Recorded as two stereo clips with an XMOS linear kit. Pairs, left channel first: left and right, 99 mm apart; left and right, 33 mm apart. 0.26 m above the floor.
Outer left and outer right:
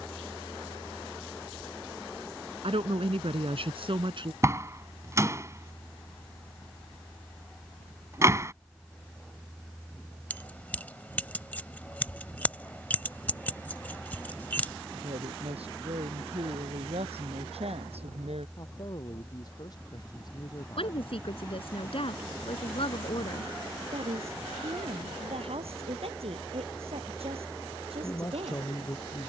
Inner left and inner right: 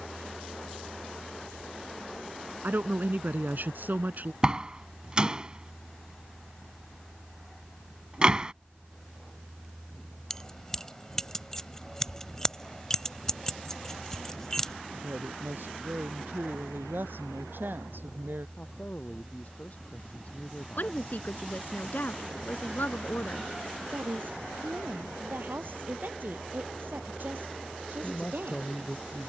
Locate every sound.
2.6 s a woman speaking: 70° right (ahead or behind); by 4.3 s 55° right (ahead or behind)
4.4 s a door slam: 30° right (ahead or behind)
10.3 s keys jangling: 15° left (ahead or behind)
14.9 s a woman speaking: 75° right (ahead or behind)
18.6 s a man speaking: 40° left (ahead or behind)
20.8 s a woman speaking: 65° left (ahead or behind)
23.9 s a woman speaking: 70° right (ahead or behind)
28.0 s a man speaking: 30° left (ahead or behind)